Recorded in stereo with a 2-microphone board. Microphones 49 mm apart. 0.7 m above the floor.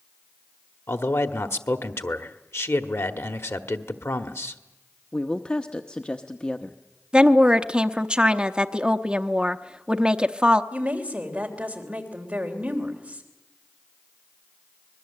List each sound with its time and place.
0.9 s a man speaking: 65° left (ahead or behind), 1.2 m
5.1 s a woman speaking: 20° left (ahead or behind), 0.8 m
7.1 s a woman speaking: 20° right (ahead or behind), 0.8 m
10.7 s a woman speaking: 25° right (ahead or behind), 3.5 m